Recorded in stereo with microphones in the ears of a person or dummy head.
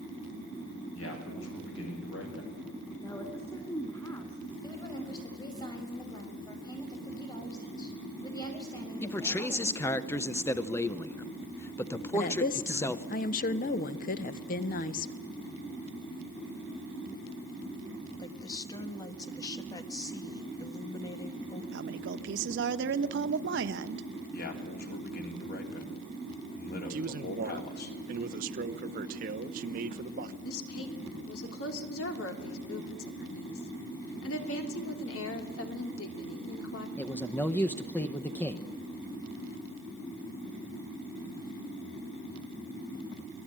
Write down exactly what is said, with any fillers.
Yeah, but was we beginning to write that? No, it was certainly in the house. Goodwin pushed the three signs in the blank for a payment of fifty dollars each, with the understanding... He portrays his characters instead of labeling them, but the portrait at this itself... Time, I am sure no one could have been nicer. Like the stern lights of a ship at sea, illuminating... Oh, how many gold pieces are there in the palm of my hand? Yeah, which we're beginning to ripen. Lit up she was in palace, and with a stroke of her tail, she made for the bottom. Miss Peyton was a close observer of these movements of her niece, and advancing with an air of feminine dignity, inquired... It was of no use to plead with the king.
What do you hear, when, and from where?
0.9 s a man speaking: 80° left, 6.5 m
3.0 s a woman speaking: 25° left (ahead or behind), 2.5 m
4.6 s a woman speaking: 20° left (ahead or behind), 6 m
9.0 s a man speaking: 15° left (ahead or behind), 0.7 m
12.1 s a woman speaking: 45° left (ahead or behind), 0.9 m
18.2 s a woman speaking: 20° left (ahead or behind), 1.7 m
21.7 s a woman speaking: 60° right (ahead or behind), 1.0 m
24.3 s a man speaking: 55° left (ahead or behind), 3 m
26.9 s a man speaking: 45° right (ahead or behind), 0.9 m
30.4 s a woman speaking: 80° left, 3 m
37.0 s a man speaking: 10° left (ahead or behind), 0.7 m